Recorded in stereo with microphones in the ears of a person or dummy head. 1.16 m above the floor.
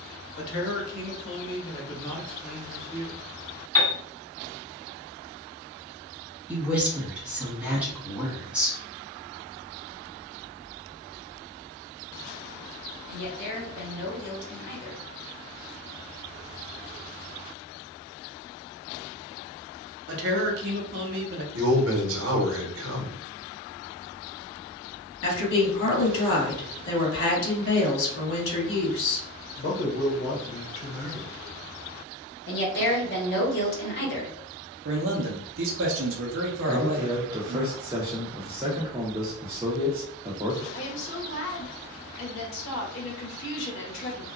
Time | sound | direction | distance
0.4 | a man speaking | 60° left (ahead or behind) | 1.1 m
3.8 | a piano | 10° left (ahead or behind) | 1.8 m
6.5 | a woman speaking | 10° right (ahead or behind) | 1.3 m
13.1 | a woman speaking | 50° left (ahead or behind) | 1.6 m
20.1 | a man speaking | 60° right (ahead or behind) | 0.8 m
21.5 | a man speaking | 70° right (ahead or behind) | 1.0 m
25.2 | a woman speaking | 65° left (ahead or behind) | 1.8 m
29.6 | a man speaking | 75° left (ahead or behind) | 1.1 m
32.5 | a woman speaking | 60° left (ahead or behind) | 1.2 m
34.9 | a man speaking | 70° right (ahead or behind) | 0.6 m
36.7 | a man speaking | 10° right (ahead or behind) | 0.6 m
40.7 | a woman speaking | 70° left (ahead or behind) | 1.2 m